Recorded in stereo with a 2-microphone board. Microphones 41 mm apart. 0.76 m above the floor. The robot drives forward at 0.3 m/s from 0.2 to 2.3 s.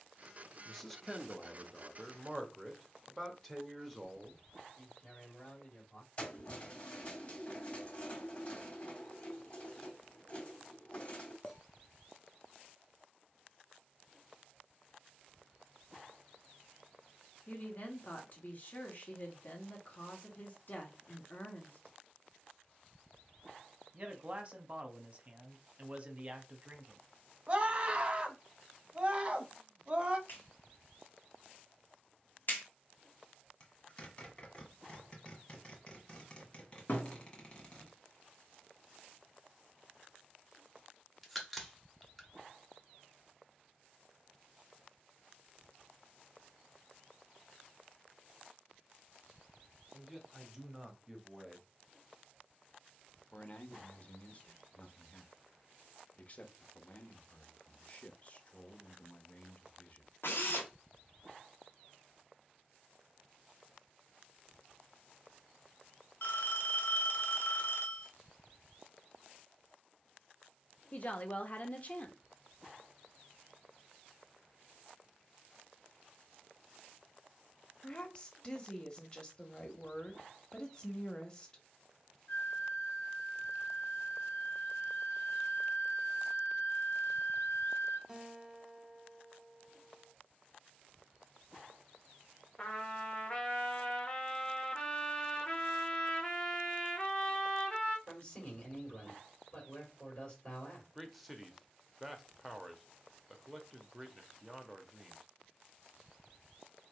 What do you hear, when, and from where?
0.7 s a man speaking: 5° left (ahead or behind), 0.7 m
4.8 s a man speaking: 45° left (ahead or behind), 2.5 m
6.2 s keys jangling: 35° left (ahead or behind), 2.5 m
11.4 s a clink: 25° left (ahead or behind), 0.6 m
17.5 s a woman speaking: 45° left (ahead or behind), 1.4 m
23.9 s a man speaking: 30° right (ahead or behind), 0.9 m
27.5 s a scream: 30° right (ahead or behind), 0.8 m
30.3 s a clap: 55° left (ahead or behind), 1.6 m
33.6 s a zipper: 25° left (ahead or behind), 1.6 m
36.9 s a thud: 50° left (ahead or behind), 1.7 m
41.2 s a crack: centre (ahead or behind), 1.0 m
49.9 s a man speaking: 5° right (ahead or behind), 1.1 m
53.3 s a man speaking: 40° left (ahead or behind), 0.8 m
60.2 s a drill: 85° left, 1.7 m
66.2 s a phone ringing: 60° left (ahead or behind), 0.7 m
70.9 s a woman speaking: 40° left (ahead or behind), 0.8 m
77.8 s a woman speaking: 25° left (ahead or behind), 1.0 m
82.3 s a flute: 55° left (ahead or behind), 1.0 m
88.1 s a guitar: 5° right (ahead or behind), 0.6 m
92.6 s a trumpet: 25° left (ahead or behind), 1.2 m
98.1 s a man speaking: 25° left (ahead or behind), 2.5 m
101.0 s a man speaking: centre (ahead or behind), 0.9 m